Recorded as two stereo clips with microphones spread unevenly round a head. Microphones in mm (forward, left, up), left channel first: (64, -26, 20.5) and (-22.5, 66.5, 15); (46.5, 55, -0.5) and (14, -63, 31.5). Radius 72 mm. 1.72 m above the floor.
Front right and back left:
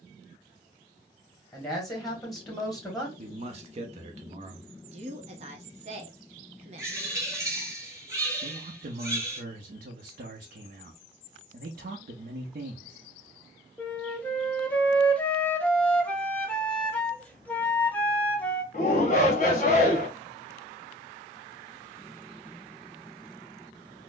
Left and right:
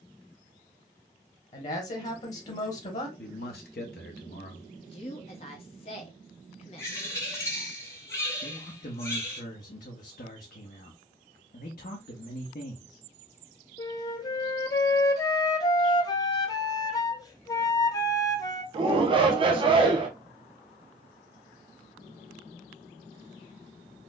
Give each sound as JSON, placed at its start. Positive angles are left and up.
{"t": 1.5, "sound": "a woman speaking", "azimuth_deg": 40, "distance_m": 1.3}
{"t": 3.2, "sound": "a man speaking", "azimuth_deg": 95, "distance_m": 0.7}
{"t": 4.9, "sound": "a woman speaking", "azimuth_deg": 125, "distance_m": 0.8}
{"t": 6.8, "sound": "a bird", "azimuth_deg": 150, "distance_m": 1.0}
{"t": 8.4, "sound": "a man speaking", "azimuth_deg": 115, "distance_m": 0.7}
{"t": 13.8, "sound": "a flute", "azimuth_deg": 15, "distance_m": 0.5}
{"t": 18.7, "sound": "a shout", "azimuth_deg": -80, "distance_m": 1.1}